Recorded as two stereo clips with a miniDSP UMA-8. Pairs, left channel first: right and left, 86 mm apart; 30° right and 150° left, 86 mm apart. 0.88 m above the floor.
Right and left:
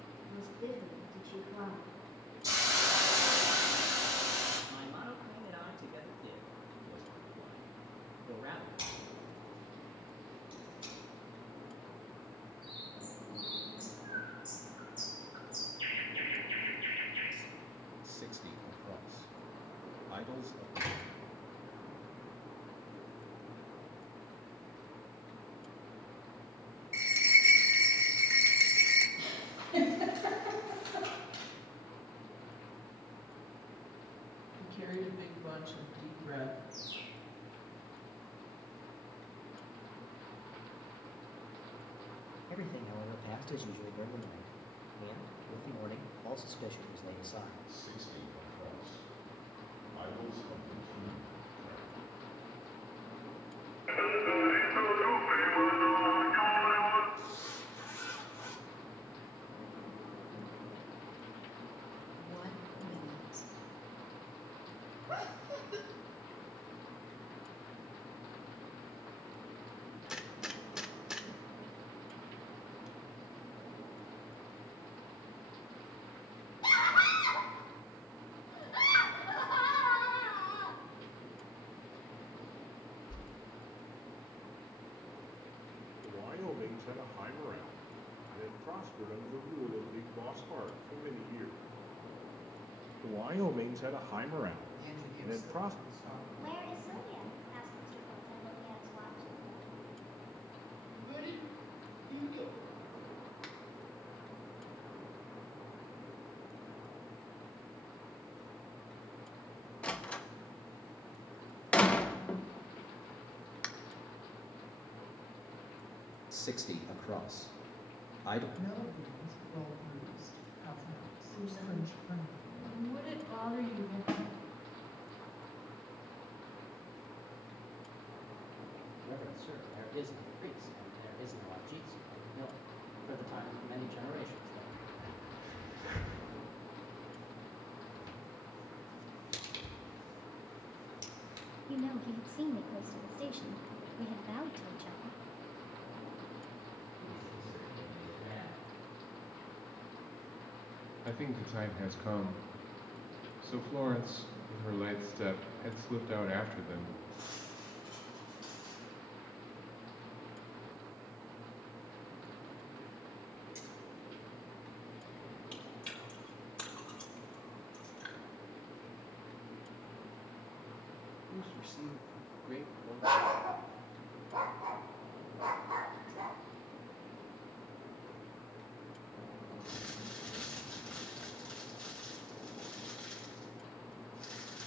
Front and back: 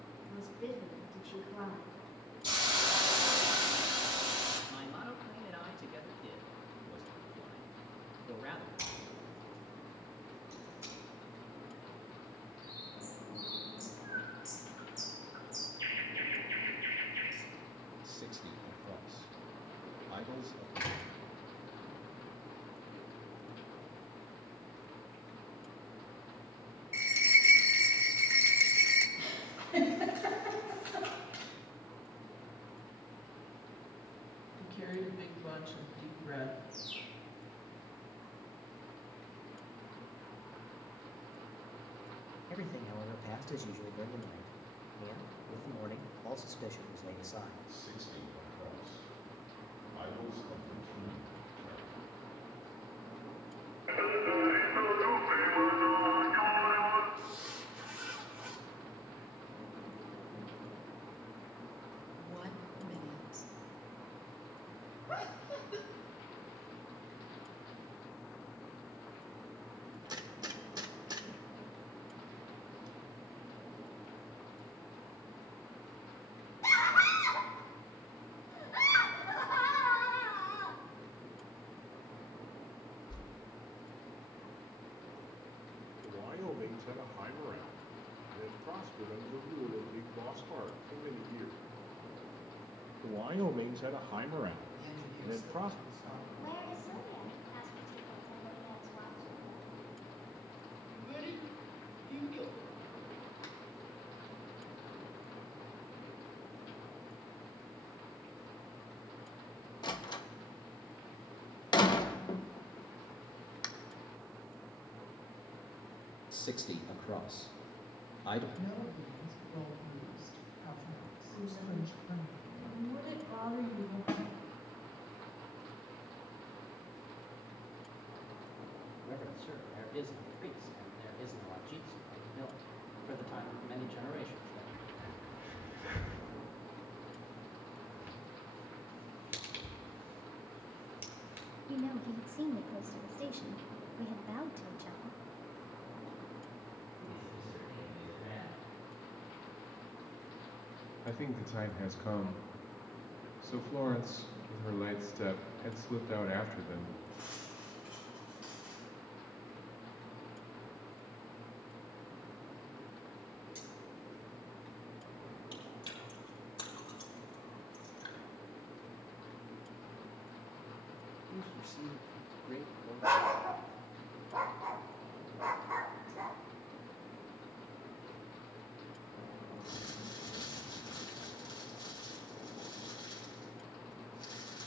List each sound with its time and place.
0.3 s a woman speaking: 60° left, 4 m
2.4 s a hiss: 135° left, 3.5 m
4.7 s a man speaking: 60° left, 1.1 m
8.8 s scissors: 90° left, 6 m
12.6 s a bird: 105° left, 2.5 m
18.0 s a man speaking: 140° left, 0.9 m
20.8 s a door slam: 40° left, 3.5 m
26.9 s a bell: 120° left, 0.8 m
29.2 s a giggle: 80° left, 6 m
34.6 s a woman speaking: 45° left, 3.5 m
36.7 s a bird: 50° left, 1.3 m
42.5 s a man speaking: 80° right, 1.0 m
47.7 s a man speaking: 95° left, 6 m
53.9 s singing: 175° right, 2.5 m
57.2 s a zipper: 145° right, 1.5 m
62.2 s a woman speaking: 140° right, 1.2 m
65.1 s laughter: 40° left, 2.5 m
70.0 s a gunshot: 175° left, 0.7 m
76.6 s a scream: 80° right, 1.2 m
83.1 s a whoosh: 60° right, 0.7 m
86.0 s a man speaking: 125° left, 1.2 m
93.0 s a man speaking: 135° left, 0.8 m
94.8 s a man speaking: 115° left, 3 m
96.3 s a woman speaking: 15° left, 3.5 m
100.9 s a child speaking: 65° left, 4.5 m
103.4 s a finger snap: straight ahead, 1.8 m
109.8 s a door slam: 15° right, 0.6 m
116.3 s a man speaking: 40° right, 1.1 m
118.6 s a woman speaking: 35° right, 3.5 m
121.3 s a woman speaking: straight behind, 4.5 m
124.1 s a snare drum: 30° left, 2.5 m
129.1 s a man speaking: 45° left, 2 m
134.7 s a crack: 90° left, 1.6 m
141.7 s a woman speaking: 135° left, 0.8 m
147.0 s a man speaking: 70° left, 6 m
151.1 s a man speaking: 25° left, 1.2 m
157.1 s cutlery clinking: 75° left, 5 m
163.6 s cutlery clinking: 150° left, 4 m
165.5 s chewing: 15° right, 3.5 m
171.3 s a man speaking: 20° left, 1.2 m
173.0 s a dog barking: 95° left, 1.0 m
179.6 s crumpling: 10° right, 2.5 m